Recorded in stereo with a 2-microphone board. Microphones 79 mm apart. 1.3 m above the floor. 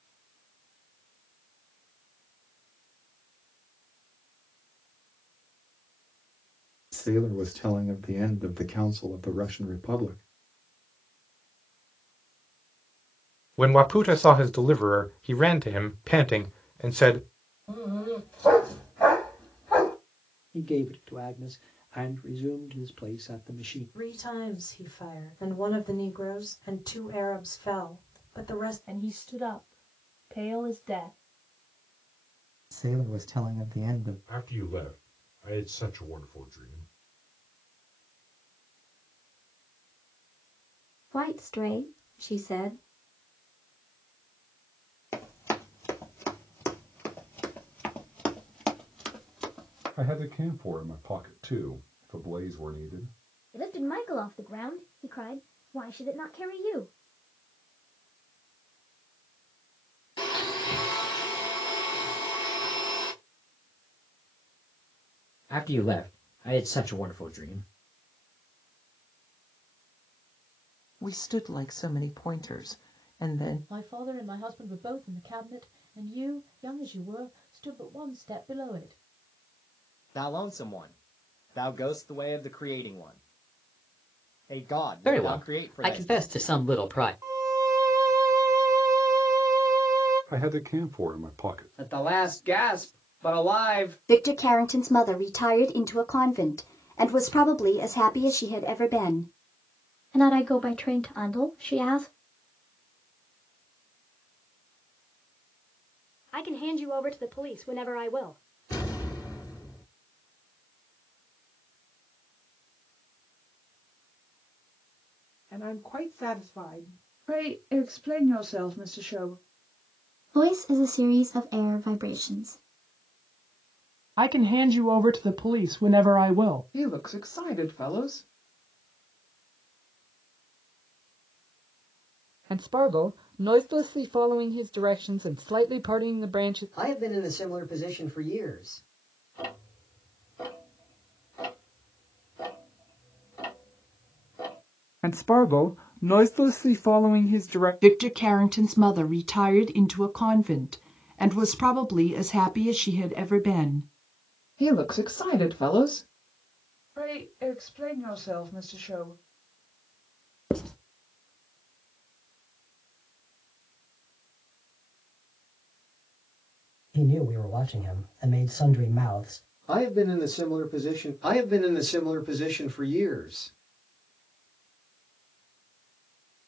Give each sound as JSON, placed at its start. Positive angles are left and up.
{"t": 6.9, "sound": "a man speaking", "side_deg": 5, "distance_m": 1.8}
{"t": 13.6, "sound": "a man speaking", "side_deg": 10, "distance_m": 0.8}
{"t": 17.7, "sound": "a dog barking", "side_deg": 15, "distance_m": 2.5}
{"t": 20.5, "sound": "a man speaking", "side_deg": 5, "distance_m": 1.7}
{"t": 23.9, "sound": "a woman speaking", "side_deg": 60, "distance_m": 2.5}
{"t": 28.9, "sound": "a woman speaking", "side_deg": 10, "distance_m": 1.1}
{"t": 32.7, "sound": "a man speaking", "side_deg": -50, "distance_m": 1.1}
{"t": 34.3, "sound": "a man speaking", "side_deg": 55, "distance_m": 2.5}
{"t": 41.1, "sound": "a woman speaking", "side_deg": 45, "distance_m": 2.0}
{"t": 45.1, "sound": "running footsteps", "side_deg": 35, "distance_m": 1.7}
{"t": 50.0, "sound": "a man speaking", "side_deg": -45, "distance_m": 1.0}
{"t": 53.5, "sound": "a woman speaking", "side_deg": 30, "distance_m": 0.9}
{"t": 60.2, "sound": "a blender", "side_deg": 80, "distance_m": 1.9}
{"t": 65.5, "sound": "a man speaking", "side_deg": 45, "distance_m": 0.9}
{"t": 71.0, "sound": "a woman speaking", "side_deg": 55, "distance_m": 0.6}
{"t": 73.7, "sound": "a woman speaking", "side_deg": -40, "distance_m": 1.1}
{"t": 80.2, "sound": "a man speaking", "side_deg": 50, "distance_m": 0.7}
{"t": 85.0, "sound": "a man speaking", "side_deg": 15, "distance_m": 0.9}
{"t": 87.2, "sound": "a violin", "side_deg": -40, "distance_m": 0.8}
{"t": 90.3, "sound": "a man speaking", "side_deg": -40, "distance_m": 0.7}
{"t": 91.8, "sound": "a woman speaking", "side_deg": 25, "distance_m": 1.6}
{"t": 94.1, "sound": "a woman speaking", "side_deg": 40, "distance_m": 1.1}
{"t": 100.1, "sound": "a woman speaking", "side_deg": 15, "distance_m": 1.7}
{"t": 106.3, "sound": "a woman speaking", "side_deg": 15, "distance_m": 0.9}
{"t": 108.7, "sound": "an explosion", "side_deg": 45, "distance_m": 2.5}
{"t": 115.5, "sound": "a woman speaking", "side_deg": 45, "distance_m": 1.9}
{"t": 117.3, "sound": "a woman speaking", "side_deg": -5, "distance_m": 0.9}
{"t": 120.3, "sound": "a woman speaking", "side_deg": -45, "distance_m": 1.6}
{"t": 124.2, "sound": "a woman speaking", "side_deg": -70, "distance_m": 0.8}
{"t": 126.7, "sound": "a woman speaking", "side_deg": 55, "distance_m": 1.7}
{"t": 132.5, "sound": "a man speaking", "side_deg": -70, "distance_m": 0.5}
{"t": 136.8, "sound": "a man speaking", "side_deg": 55, "distance_m": 2.5}
{"t": 139.4, "sound": "ticking", "side_deg": 50, "distance_m": 2.0}
{"t": 145.0, "sound": "a man speaking", "side_deg": 35, "distance_m": 0.6}
{"t": 147.8, "sound": "a woman speaking", "side_deg": -5, "distance_m": 1.0}
{"t": 154.6, "sound": "a woman speaking", "side_deg": 90, "distance_m": 1.2}
{"t": 157.0, "sound": "a woman speaking", "side_deg": 15, "distance_m": 2.5}
{"t": 160.5, "sound": "writing", "side_deg": 10, "distance_m": 0.5}
{"t": 166.9, "sound": "a man speaking", "side_deg": 60, "distance_m": 3.0}
{"t": 169.7, "sound": "a man speaking", "side_deg": 45, "distance_m": 1.4}
{"t": 171.2, "sound": "a man speaking", "side_deg": 0, "distance_m": 2.0}